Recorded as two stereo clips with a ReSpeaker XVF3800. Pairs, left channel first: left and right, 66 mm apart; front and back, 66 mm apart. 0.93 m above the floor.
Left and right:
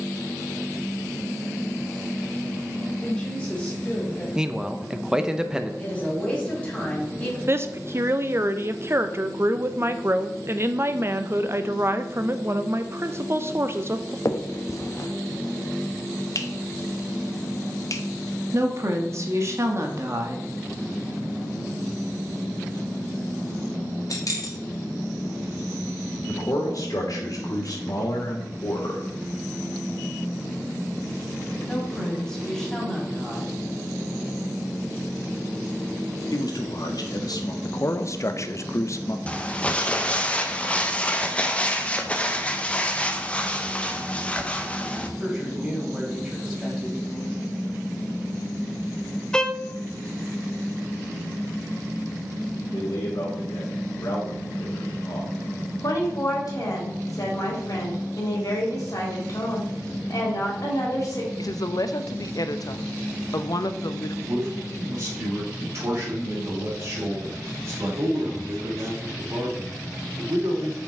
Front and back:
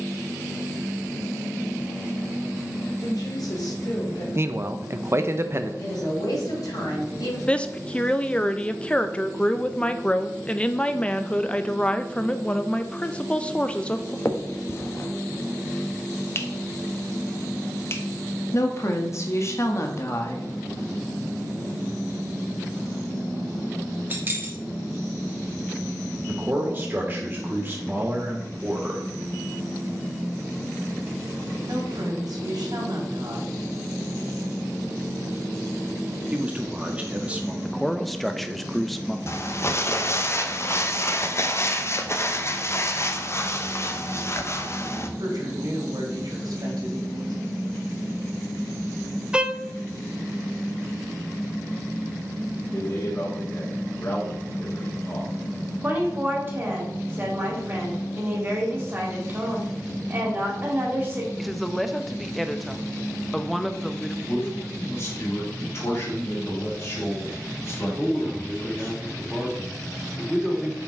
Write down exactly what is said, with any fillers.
Meanwhile, and quite independent, it is a waste of time. This peculiarity of character grew with my growth, and in my manhood I derived from it one of my principal sources of No, Prince, you shall not die. The coral structures grew smaller and poorer. No, Prince, you shall not die. He was too large to have a small. The coral structures grew small. Gertrude knew where Dietrich spent his evening. They lay about the deck. Ralph was in the hall. twenty-four ten, said my friend, in a very decided tone, and not another six. It is a letter to the editor of one of the literature. With muscular contortion in the left shoulder, Svahoda was very happy to pardon. The widow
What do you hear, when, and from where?
3.0 s a woman speaking: 15° left, 3 m
4.3 s a man speaking: 160° right, 0.6 m
5.8 s a woman speaking: 20° left, 3.5 m
7.5 s a woman speaking: 65° right, 0.5 m
14.2 s a finger snap: 50° left, 0.8 m
18.5 s a woman speaking: 45° right, 1.2 m
24.1 s keys jangling: 120° left, 1.3 m
26.3 s a man speaking: 120° left, 2.5 m
31.7 s a woman speaking: 170° left, 2.5 m
36.3 s a man speaking: 110° left, 1.2 m
37.6 s a man speaking: 85° left, 0.5 m
39.3 s crumpling: 20° left, 0.7 m
45.2 s a woman speaking: 175° right, 2.5 m
49.3 s a violin: 140° left, 0.6 m
52.7 s a man speaking: 50° left, 1.6 m
55.8 s a woman speaking: 125° left, 2.5 m
61.4 s a woman speaking: 90° left, 0.6 m
64.3 s a man speaking: 45° right, 3.5 m
68.0 s a man speaking: 85° right, 2.0 m